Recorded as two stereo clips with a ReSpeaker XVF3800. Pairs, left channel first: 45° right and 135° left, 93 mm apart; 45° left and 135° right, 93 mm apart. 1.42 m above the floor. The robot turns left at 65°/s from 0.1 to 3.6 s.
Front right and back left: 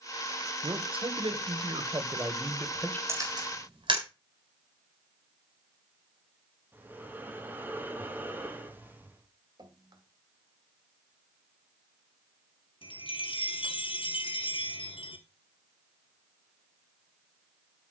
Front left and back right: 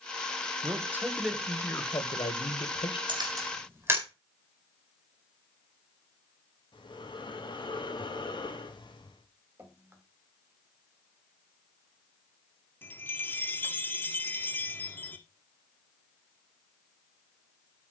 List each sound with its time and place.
0.6 s a man speaking: 175° left, 1.5 m; by 3.0 s 20° left, 1.5 m
3.1 s a camera shutter: 165° right, 4 m; by 4.0 s 160° left, 4 m
6.7 s breathing: 70° left, 1.4 m
9.6 s dripping: 165° left, 2.0 m
12.8 s a chime: 25° right, 1.3 m